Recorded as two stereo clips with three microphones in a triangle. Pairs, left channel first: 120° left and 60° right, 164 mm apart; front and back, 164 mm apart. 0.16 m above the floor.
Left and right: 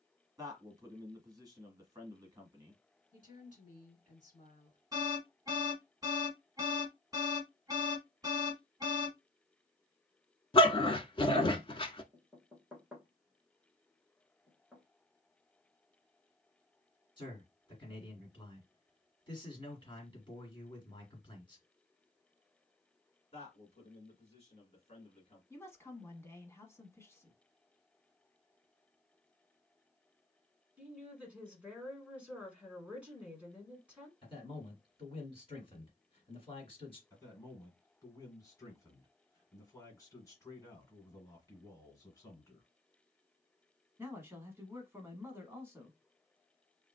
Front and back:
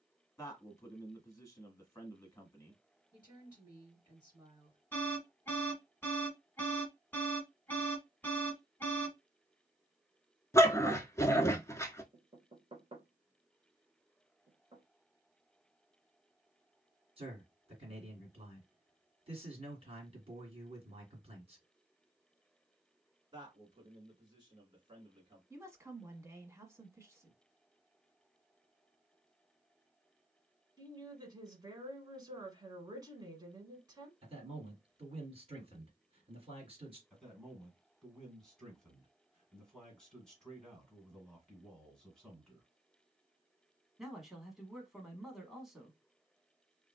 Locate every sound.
0.4 s a man speaking: 40° right, 1.2 m
3.1 s a woman speaking: 135° left, 1.8 m
4.9 s an alarm: 60° right, 0.8 m
10.5 s a dog barking: 65° left, 0.5 m
12.1 s knocking: 145° right, 1.2 m
17.2 s a man speaking: 160° left, 2 m
23.3 s a man speaking: 140° left, 1.6 m
25.5 s a woman speaking: 155° left, 1.0 m
30.8 s a woman speaking: 135° right, 1.3 m
34.2 s a man speaking: 150° left, 1.9 m
37.1 s a man speaking: 85° left, 1.7 m
44.0 s a man speaking: 95° right, 1.0 m